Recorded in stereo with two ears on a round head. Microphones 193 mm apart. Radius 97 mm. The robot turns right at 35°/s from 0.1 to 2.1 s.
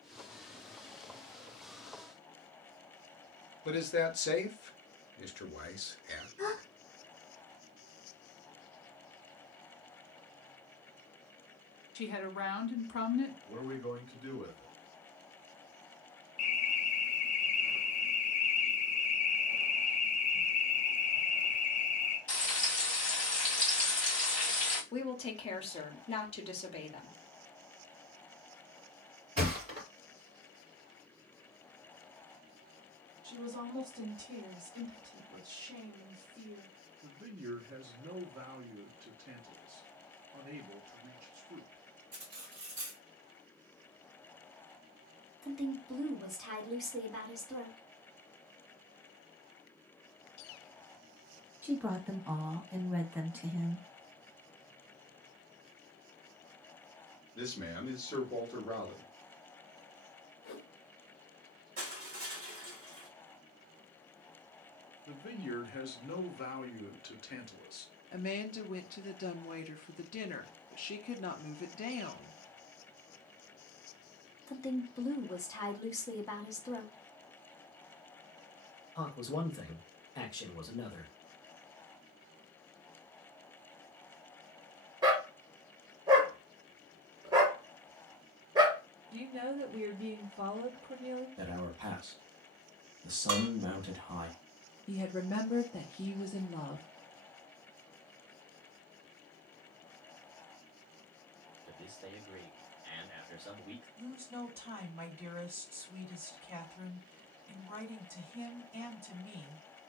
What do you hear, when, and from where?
3.6 s a man speaking: 50° left (ahead or behind), 0.7 m
6.4 s a gasp: 15° left (ahead or behind), 2 m
11.9 s a woman speaking: 55° left (ahead or behind), 0.6 m
13.4 s a man speaking: 10° left (ahead or behind), 2.0 m
16.4 s an alarm: 35° left (ahead or behind), 0.8 m
22.3 s frying: 5° left (ahead or behind), 1.6 m
24.9 s a woman speaking: 25° left (ahead or behind), 0.9 m
29.4 s a thud: 30° right (ahead or behind), 1.8 m
33.2 s a woman speaking: 20° right (ahead or behind), 1.9 m
37.0 s a man speaking: 45° right (ahead or behind), 0.9 m
42.1 s cutlery clinking: 40° right (ahead or behind), 1.9 m
45.4 s a woman speaking: centre (ahead or behind), 1.5 m
51.6 s a woman speaking: 10° right (ahead or behind), 0.7 m
57.4 s a man speaking: 15° left (ahead or behind), 1.3 m
60.4 s a whoosh: 60° left (ahead or behind), 0.6 m
61.8 s crushing: 40° right (ahead or behind), 1.3 m
65.1 s a man speaking: 45° left (ahead or behind), 0.8 m
68.1 s a woman speaking: 40° left (ahead or behind), 0.6 m
74.5 s a woman speaking: 15° left (ahead or behind), 0.8 m
79.0 s a man speaking: 20° left (ahead or behind), 0.7 m
85.0 s a dog barking: 20° right (ahead or behind), 0.5 m
89.1 s a woman speaking: 40° right (ahead or behind), 1.6 m
91.4 s a man speaking: 20° right (ahead or behind), 0.9 m
93.3 s dishes clattering: 80° right, 1.0 m
94.9 s a woman speaking: 15° left (ahead or behind), 0.7 m
101.6 s a man speaking: 10° right (ahead or behind), 1.2 m
104.0 s a woman speaking: 10° right (ahead or behind), 1.9 m